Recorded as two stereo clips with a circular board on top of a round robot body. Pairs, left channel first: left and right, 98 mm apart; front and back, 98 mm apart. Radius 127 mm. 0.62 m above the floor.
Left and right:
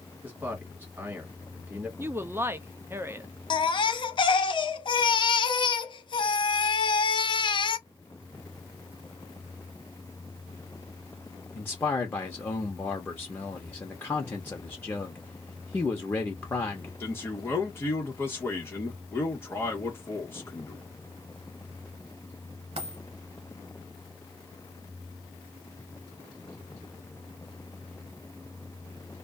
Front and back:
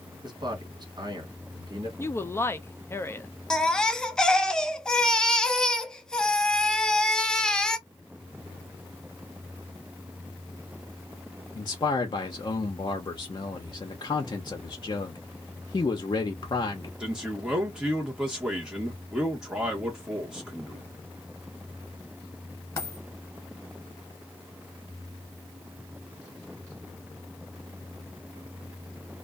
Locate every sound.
0.2 s a man speaking: 155° right, 1.7 m
2.0 s a woman speaking: 45° right, 0.6 m
3.5 s a baby crying: 80° left, 0.6 m
11.6 s a man speaking: 25° left, 0.8 m
17.0 s a man speaking: 110° left, 1.2 m
22.8 s a dropped coin: 60° right, 1.0 m